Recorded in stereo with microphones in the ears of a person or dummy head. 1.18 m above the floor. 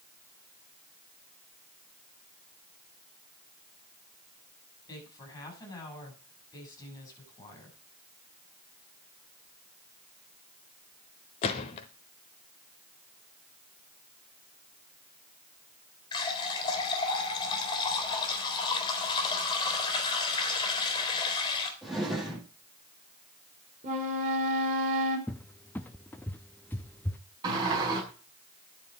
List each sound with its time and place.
4.9 s a woman speaking: 25° left (ahead or behind), 7.5 m
11.4 s a gunshot: 25° left (ahead or behind), 1.0 m
16.1 s a running tap: 30° left (ahead or behind), 3.5 m
21.8 s a drawer: 5° left (ahead or behind), 9.5 m
23.8 s a flute: 40° right (ahead or behind), 4.5 m
25.3 s a cupboard door: 5° left (ahead or behind), 0.6 m
27.4 s a sliding door: 25° right (ahead or behind), 6.5 m